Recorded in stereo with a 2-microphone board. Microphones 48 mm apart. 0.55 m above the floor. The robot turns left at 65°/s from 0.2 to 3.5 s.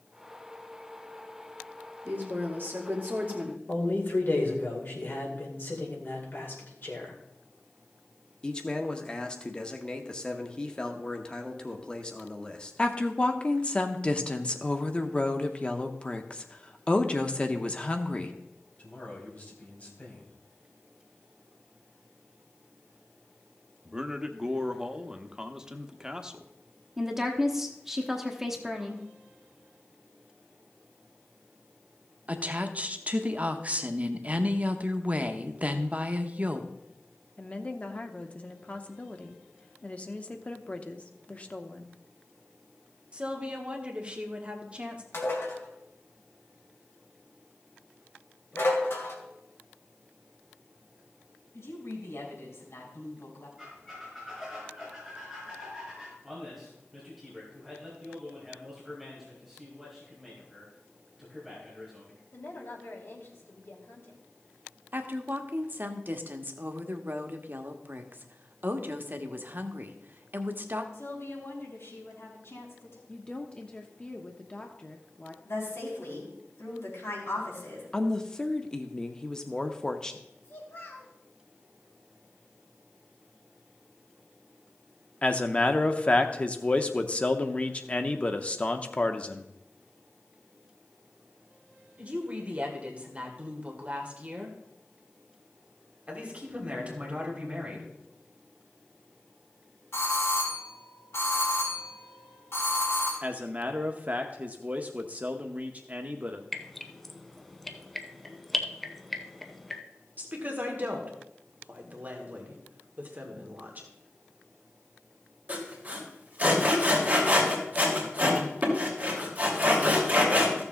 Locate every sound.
2.0 s a woman speaking: 55° right, 1.6 m; by 3.6 s 150° right, 1.6 m
3.7 s a man speaking: 50° left (ahead or behind), 2.5 m
8.4 s a man speaking: 20° left (ahead or behind), 0.9 m
12.8 s a woman speaking: 25° left (ahead or behind), 0.8 m
18.8 s a man speaking: 35° left (ahead or behind), 2.5 m
23.8 s a man speaking: 15° right (ahead or behind), 0.8 m
27.0 s a woman speaking: 10° right (ahead or behind), 1.0 m
32.3 s a woman speaking: 30° right (ahead or behind), 0.7 m
37.4 s a woman speaking: 30° left (ahead or behind), 0.8 m
43.1 s a woman speaking: 25° right (ahead or behind), 1.5 m
45.1 s dishes clattering: 60° left (ahead or behind), 2 m
51.5 s a woman speaking: 75° left (ahead or behind), 4 m
53.6 s a squeak: centre (ahead or behind), 5 m
56.2 s a man speaking: centre (ahead or behind), 3.5 m
62.3 s a woman speaking: 60° left (ahead or behind), 2.5 m
64.9 s a woman speaking: 45° right (ahead or behind), 1.0 m
70.9 s a woman speaking: 75° left (ahead or behind), 5 m
73.1 s a woman speaking: 20° left (ahead or behind), 0.9 m
75.5 s a woman speaking: 75° left (ahead or behind), 4 m
77.9 s a woman speaking: 15° left (ahead or behind), 0.7 m
80.4 s a child speaking: 65° left (ahead or behind), 2 m
85.2 s a man speaking: 25° left (ahead or behind), 0.7 m
92.0 s a woman speaking: 30° right (ahead or behind), 2.0 m
96.1 s a man speaking: 30° right (ahead or behind), 3 m
99.9 s a doorbell: 70° left (ahead or behind), 4.5 m
103.2 s a man speaking: 35° right (ahead or behind), 0.7 m
106.5 s dripping: 5° left (ahead or behind), 0.7 m
110.2 s a woman speaking: 40° right (ahead or behind), 1.7 m
115.5 s sawing: 35° right (ahead or behind), 2.5 m